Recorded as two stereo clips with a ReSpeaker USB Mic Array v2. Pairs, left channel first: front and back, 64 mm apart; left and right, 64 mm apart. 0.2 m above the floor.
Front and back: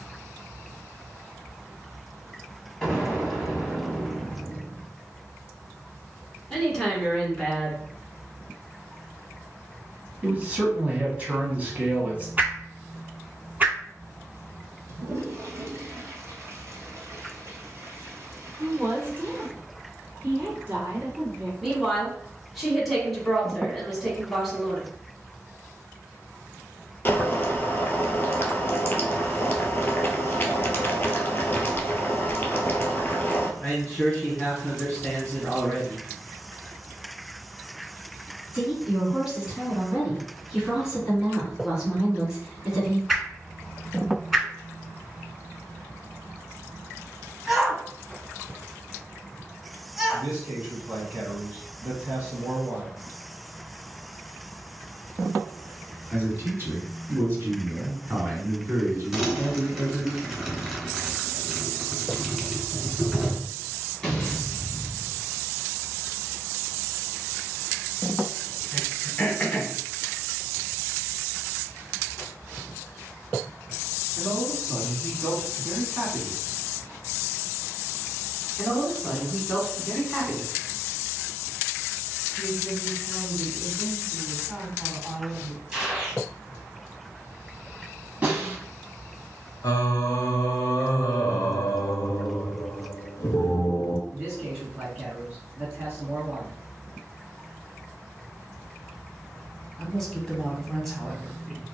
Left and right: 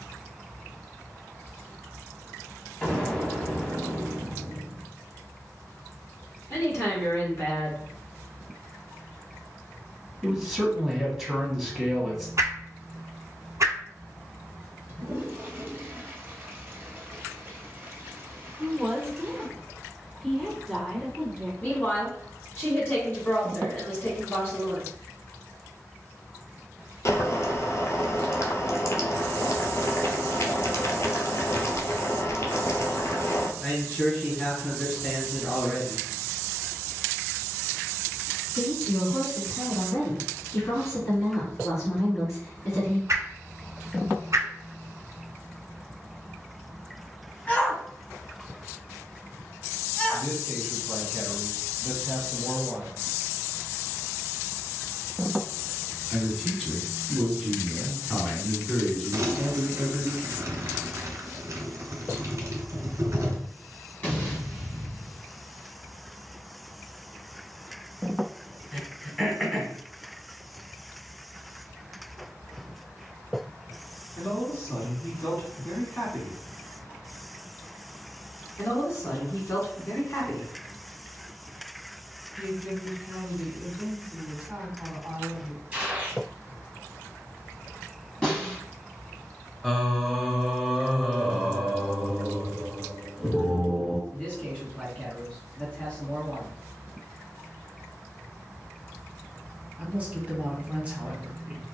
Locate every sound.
2.8 s an explosion: 65° left, 1.3 m
6.5 s a woman speaking: 75° left, 1.8 m
10.2 s a man speaking: 170° right, 1.2 m
12.4 s a whoosh: 120° right, 0.9 m
14.9 s a toilet flushing: 145° right, 1.2 m
18.6 s a woman speaking: straight behind, 1.8 m
21.6 s a woman speaking: 90° left, 1.4 m
27.1 s boiling: 55° left, 0.7 m
33.6 s a man speaking: 45° left, 1.3 m
38.5 s a woman speaking: 105° left, 1.8 m
43.1 s a whoosh: 95° right, 0.9 m
47.5 s a shout: 95° left, 1.0 m
50.1 s a man speaking: 145° left, 1.3 m
56.1 s a man speaking: 175° left, 1.7 m
59.1 s crumpling: 95° right, 1.0 m
64.0 s an explosion: 70° left, 1.6 m
68.7 s throat clearing: 5° left, 0.9 m
74.2 s a man speaking: 90° left, 1.9 m
78.6 s a man speaking: 75° left, 1.4 m
82.4 s a woman speaking: 130° right, 1.6 m
85.7 s a gunshot: 115° right, 1.3 m
88.2 s a snare drum: 150° left, 1.5 m
89.6 s singing: straight ahead, 0.6 m
94.1 s a man speaking: 145° left, 1.6 m
99.8 s a woman speaking: 85° right, 1.2 m